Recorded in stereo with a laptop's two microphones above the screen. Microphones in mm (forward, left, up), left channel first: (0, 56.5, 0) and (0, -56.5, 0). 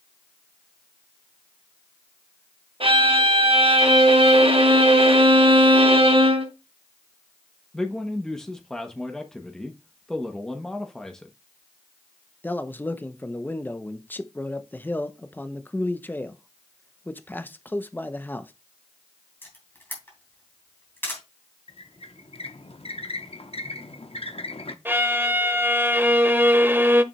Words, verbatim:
The big one induces plasmoid activity, the little one modifies it. Della was looking from the window when Chip rode up the hill upon the Coulee Trail, which passed close by the house.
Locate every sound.
2.8 s a violin: 50° right (ahead or behind), 1.3 m
7.7 s a man speaking: 5° left (ahead or behind), 1.1 m
12.4 s a man speaking: 15° left (ahead or behind), 0.8 m
19.4 s a camera shutter: 20° left (ahead or behind), 3 m
21.7 s a squeak: 60° left (ahead or behind), 0.7 m
24.9 s a violin: 20° right (ahead or behind), 0.8 m